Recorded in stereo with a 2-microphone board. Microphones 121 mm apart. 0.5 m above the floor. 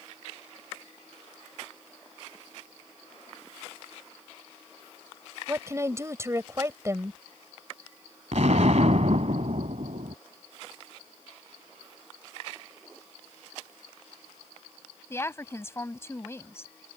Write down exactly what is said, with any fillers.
What can I do to requite them? The Africans formed two wings.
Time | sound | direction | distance
5.5 | a woman speaking | 25° right (ahead or behind) | ?
8.3 | an explosion | 65° right (ahead or behind) | ?
15.1 | a woman speaking | 20° left (ahead or behind) | ?